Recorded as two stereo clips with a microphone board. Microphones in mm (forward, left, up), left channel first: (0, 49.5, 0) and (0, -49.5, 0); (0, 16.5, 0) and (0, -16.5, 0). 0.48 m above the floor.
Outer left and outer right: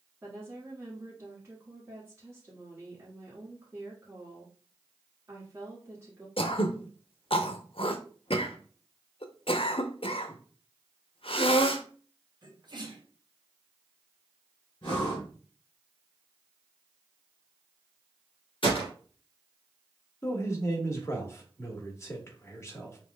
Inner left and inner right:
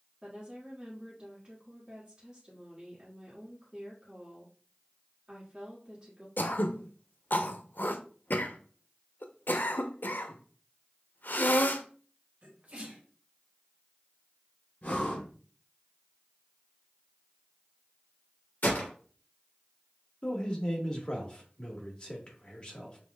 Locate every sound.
0.2 s a woman speaking: 25° right (ahead or behind), 1.3 m
6.4 s throat clearing: 65° left (ahead or behind), 0.5 m
12.4 s a sneeze: 45° right (ahead or behind), 1.6 m
14.8 s breathing: 55° left (ahead or behind), 2.5 m
18.6 s a gunshot: 60° left (ahead or behind), 2.5 m
20.2 s a man speaking: 25° left (ahead or behind), 1.2 m